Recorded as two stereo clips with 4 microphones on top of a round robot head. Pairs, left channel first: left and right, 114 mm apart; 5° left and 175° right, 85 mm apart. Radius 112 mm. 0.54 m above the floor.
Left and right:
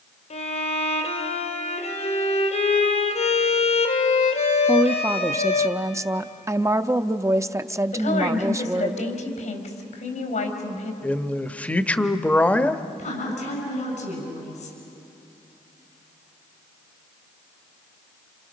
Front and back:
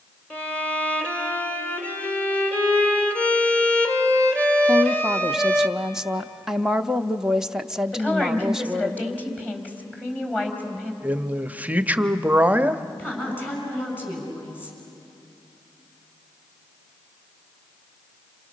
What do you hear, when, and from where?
0.3 s a violin: 80° left, 2.5 m
4.7 s a woman speaking: 100° right, 0.7 m
7.9 s a woman speaking: 75° left, 4.5 m
11.0 s a man speaking: 150° left, 1.0 m
13.0 s a woman speaking: 75° left, 6.5 m